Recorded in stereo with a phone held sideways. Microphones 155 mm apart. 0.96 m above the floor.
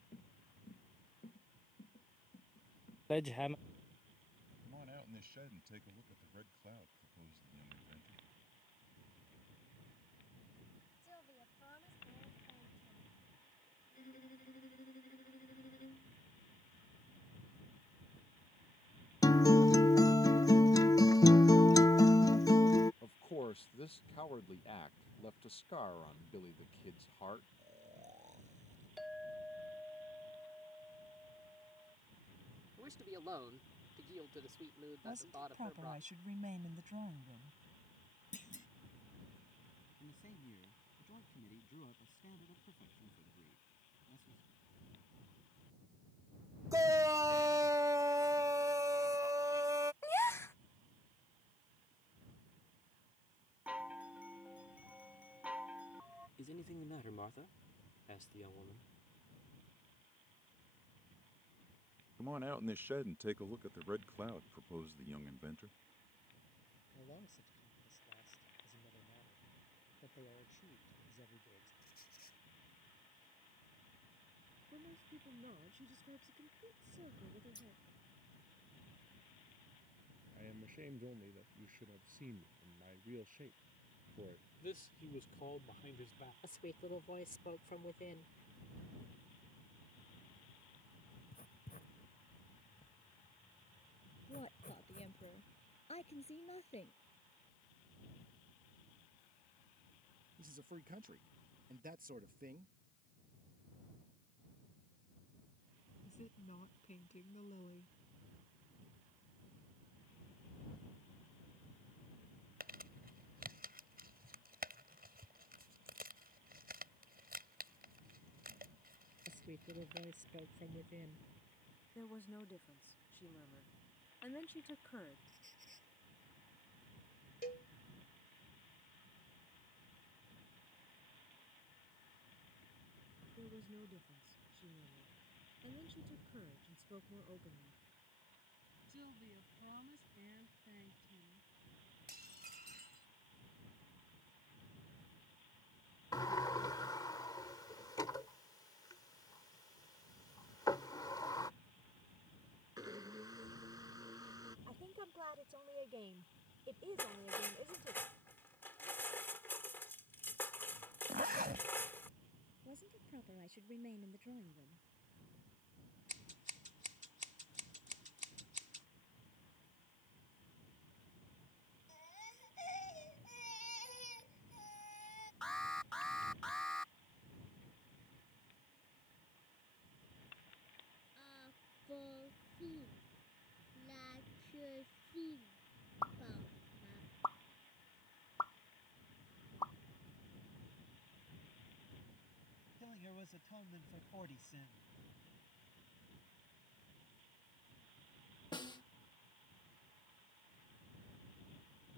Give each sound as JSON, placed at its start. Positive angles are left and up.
{"t": 0.1, "sound": "footsteps", "side_deg": 75}
{"t": 3.1, "sound": "hammering", "side_deg": 0}
{"t": 4.7, "sound": "a man speaking", "side_deg": -85}
{"t": 11.0, "sound": "a woman speaking", "side_deg": 20}
{"t": 13.9, "sound": "a violin", "side_deg": 60}
{"t": 19.2, "sound": "a guitar", "side_deg": 20}
{"t": 23.0, "sound": "a man speaking", "side_deg": 40}
{"t": 27.6, "sound": "snoring", "side_deg": -50}
{"t": 29.0, "sound": "a clink", "side_deg": 0}
{"t": 32.8, "sound": "a man speaking", "side_deg": -20}
{"t": 35.0, "sound": "a woman speaking", "side_deg": -55}
{"t": 38.3, "sound": "a clunk", "side_deg": 55}
{"t": 40.0, "sound": "a man speaking", "side_deg": 55}
{"t": 46.7, "sound": "a shout", "side_deg": -20}
{"t": 50.0, "sound": "a gasp", "side_deg": 15}
{"t": 53.7, "sound": "a chime", "side_deg": -10}
{"t": 56.4, "sound": "a man speaking", "side_deg": 55}
{"t": 62.2, "sound": "a man speaking", "side_deg": -15}
{"t": 66.9, "sound": "a man speaking", "side_deg": 50}
{"t": 71.8, "sound": "a squeak", "side_deg": 85}
{"t": 74.7, "sound": "a woman speaking", "side_deg": -50}
{"t": 77.5, "sound": "scissors", "side_deg": 25}
{"t": 80.3, "sound": "a man speaking", "side_deg": -60}
{"t": 84.6, "sound": "a man speaking", "side_deg": 60}
{"t": 86.4, "sound": "a woman speaking", "side_deg": 65}
{"t": 91.3, "sound": "writing", "side_deg": 60}
{"t": 94.3, "sound": "a woman speaking", "side_deg": 40}
{"t": 100.4, "sound": "a man speaking", "side_deg": -65}
{"t": 106.0, "sound": "a woman speaking", "side_deg": 50}
{"t": 112.6, "sound": "crumpling", "side_deg": -75}
{"t": 119.3, "sound": "a woman speaking", "side_deg": -55}
{"t": 122.0, "sound": "a woman speaking", "side_deg": 10}
{"t": 125.3, "sound": "a squeak", "side_deg": -55}
{"t": 127.4, "sound": "a cowbell", "side_deg": 65}
{"t": 133.4, "sound": "a woman speaking", "side_deg": -35}
{"t": 138.9, "sound": "a woman speaking", "side_deg": -85}
{"t": 142.1, "sound": "dishes clattering", "side_deg": -85}
{"t": 146.1, "sound": "a sliding door", "side_deg": 25}
{"t": 152.8, "sound": "a blender", "side_deg": -25}
{"t": 154.7, "sound": "a woman speaking", "side_deg": -35}
{"t": 157.0, "sound": "cutlery clinking", "side_deg": 15}
{"t": 161.1, "sound": "a zipper", "side_deg": -75}
{"t": 162.7, "sound": "a woman speaking", "side_deg": -60}
{"t": 166.1, "sound": "scissors", "side_deg": -55}
{"t": 171.9, "sound": "a baby crying", "side_deg": 55}
{"t": 175.4, "sound": "an alarm", "side_deg": 5}
{"t": 181.2, "sound": "singing", "side_deg": 5}
{"t": 186.0, "sound": "a pop", "side_deg": 25}
{"t": 192.8, "sound": "a man speaking", "side_deg": 55}
{"t": 198.5, "sound": "a snare drum", "side_deg": 30}